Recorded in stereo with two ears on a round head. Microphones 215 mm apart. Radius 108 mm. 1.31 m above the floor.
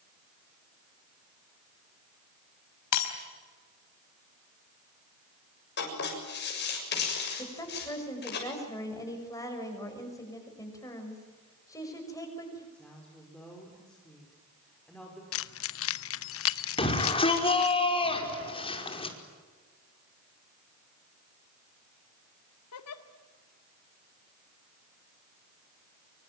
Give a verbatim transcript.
If such persons address her in any flattering or insignificant terms, she should take but The sounds were low and sweet, and all the To war!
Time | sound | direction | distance
2.9 | breaking glass | 80° left | 4 m
5.8 | writing | 50° left (ahead or behind) | 7.5 m
7.4 | a woman speaking | 15° left (ahead or behind) | 6 m
12.7 | a woman speaking | 5° left (ahead or behind) | 5 m
15.3 | keys jangling | 65° left (ahead or behind) | 1.0 m
16.8 | a shout | 25° left (ahead or behind) | 5 m
22.7 | a giggle | 70° left (ahead or behind) | 1.9 m